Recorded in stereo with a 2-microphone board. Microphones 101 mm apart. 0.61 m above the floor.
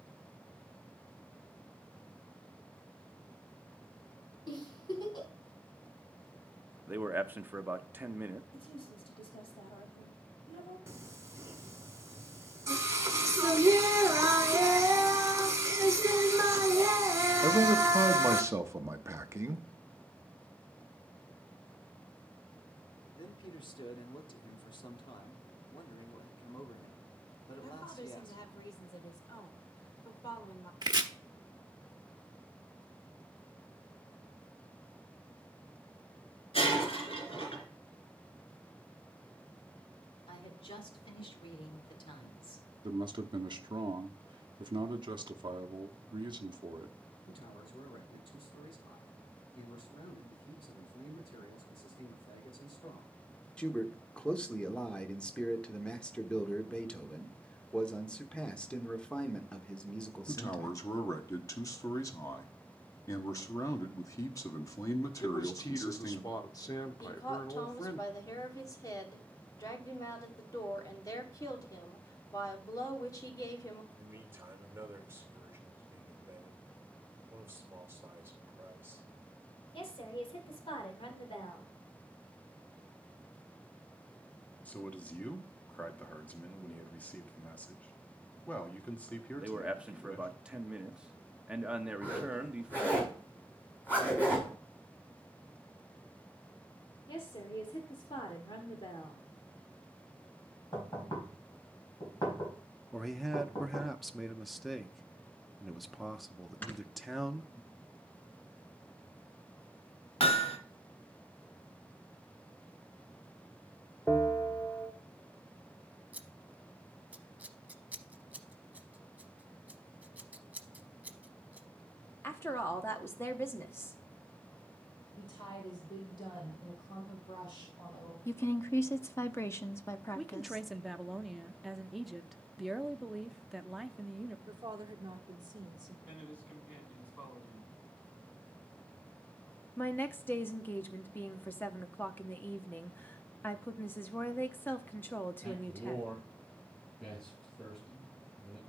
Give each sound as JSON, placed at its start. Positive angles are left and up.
{"t": 4.5, "sound": "a giggle", "side_deg": 50, "distance_m": 3.5}
{"t": 6.9, "sound": "a man speaking", "side_deg": -20, "distance_m": 0.6}
{"t": 8.5, "sound": "a woman speaking", "side_deg": 70, "distance_m": 3.0}
{"t": 10.9, "sound": "singing", "side_deg": -30, "distance_m": 1.6}
{"t": 17.4, "sound": "a man speaking", "side_deg": -30, "distance_m": 0.7}
{"t": 23.1, "sound": "a man speaking", "side_deg": 50, "distance_m": 1.2}
{"t": 27.6, "sound": "a woman speaking", "side_deg": 40, "distance_m": 1.8}
{"t": 30.8, "sound": "chopping", "side_deg": -45, "distance_m": 1.1}
{"t": 36.5, "sound": "breaking glass", "side_deg": 70, "distance_m": 2.5}
{"t": 40.3, "sound": "a woman speaking", "side_deg": 60, "distance_m": 2.0}
{"t": 42.8, "sound": "a man speaking", "side_deg": -50, "distance_m": 0.8}
{"t": 47.3, "sound": "a man speaking", "side_deg": 60, "distance_m": 3.0}
{"t": 53.6, "sound": "a man speaking", "side_deg": 10, "distance_m": 1.1}
{"t": 60.3, "sound": "a man speaking", "side_deg": 35, "distance_m": 1.1}
{"t": 65.2, "sound": "a man speaking", "side_deg": 40, "distance_m": 1.1}
{"t": 67.0, "sound": "a woman speaking", "side_deg": 35, "distance_m": 1.7}
{"t": 73.9, "sound": "a man speaking", "side_deg": -25, "distance_m": 2.0}
{"t": 79.7, "sound": "a woman speaking", "side_deg": 65, "distance_m": 2.5}
{"t": 84.7, "sound": "a man speaking", "side_deg": 15, "distance_m": 1.0}
{"t": 89.4, "sound": "a man speaking", "side_deg": -10, "distance_m": 1.0}
{"t": 92.0, "sound": "a zipper", "side_deg": 20, "distance_m": 5.5}
{"t": 97.1, "sound": "a woman speaking", "side_deg": 50, "distance_m": 1.3}
{"t": 100.7, "sound": "knocking", "side_deg": 45, "distance_m": 4.0}
{"t": 102.9, "sound": "a man speaking", "side_deg": 0, "distance_m": 0.6}
{"t": 106.6, "sound": "snoring", "side_deg": 15, "distance_m": 1.5}
{"t": 110.2, "sound": "hammering", "side_deg": 85, "distance_m": 1.4}
{"t": 114.1, "sound": "a bell", "side_deg": 20, "distance_m": 1.4}
{"t": 116.1, "sound": "scissors", "side_deg": -15, "distance_m": 0.8}
{"t": 122.2, "sound": "a woman speaking", "side_deg": 25, "distance_m": 1.0}
{"t": 125.2, "sound": "a woman speaking", "side_deg": 50, "distance_m": 3.0}
{"t": 128.2, "sound": "a woman speaking", "side_deg": 25, "distance_m": 0.6}
{"t": 130.2, "sound": "a woman speaking", "side_deg": 0, "distance_m": 0.7}
{"t": 134.5, "sound": "a woman speaking", "side_deg": -45, "distance_m": 1.1}
{"t": 136.1, "sound": "a man speaking", "side_deg": 15, "distance_m": 5.0}
{"t": 139.8, "sound": "a woman speaking", "side_deg": 20, "distance_m": 0.7}
{"t": 145.4, "sound": "a man speaking", "side_deg": 5, "distance_m": 6.5}